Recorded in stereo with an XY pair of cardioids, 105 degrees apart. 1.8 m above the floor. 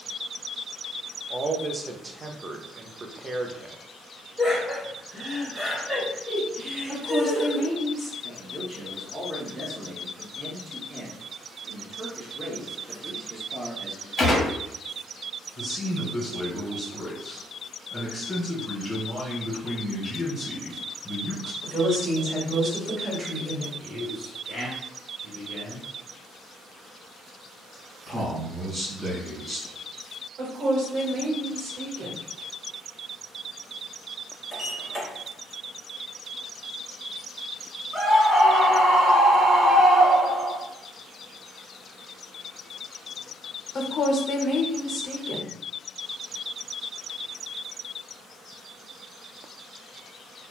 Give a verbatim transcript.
All this had tempered and prepared him. Of course, the ladies and Yocho was already desolated from end to end, and the Turkish raids had reached as far as... The scene of this labor was Thrace, an extensive region lying between the Aegean Sea, the Euxine... The Philistines had most of the country in the years. Damn, he began. Tom was dazed. Of course, they may be mistaken. Of course, they may be mistaken.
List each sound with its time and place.
1.3 s a man speaking: 35° right, 0.5 m
4.4 s laughter: straight ahead, 1.2 m
6.9 s a woman speaking: 25° right, 1.7 m
8.2 s a man speaking: 45° right, 1.6 m
14.2 s a gunshot: 25° left, 1.3 m
15.6 s a man speaking: 20° left, 1.8 m
21.6 s a woman speaking: 35° right, 1.6 m
23.8 s a man speaking: 10° right, 1.5 m
28.1 s a man speaking: 35° right, 2.0 m
30.4 s a woman speaking: 65° right, 1.1 m
34.5 s a sliding door: 25° right, 1.3 m
37.9 s a scream: 15° right, 1.5 m
43.8 s a woman speaking: 50° left, 0.7 m